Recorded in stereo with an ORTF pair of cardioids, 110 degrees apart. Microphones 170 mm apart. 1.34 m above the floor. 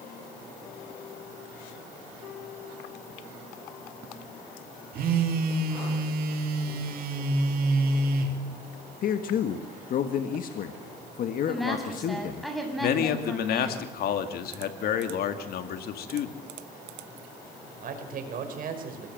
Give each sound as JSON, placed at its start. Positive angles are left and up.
{"t": 4.9, "sound": "a phone buzzing", "azimuth_deg": -60, "distance_m": 3.0}
{"t": 9.0, "sound": "a man speaking", "azimuth_deg": 55, "distance_m": 1.8}
{"t": 11.5, "sound": "a woman speaking", "azimuth_deg": 0, "distance_m": 7.5}
{"t": 12.8, "sound": "a man speaking", "azimuth_deg": 65, "distance_m": 2.5}
{"t": 17.8, "sound": "a man speaking", "azimuth_deg": -55, "distance_m": 5.5}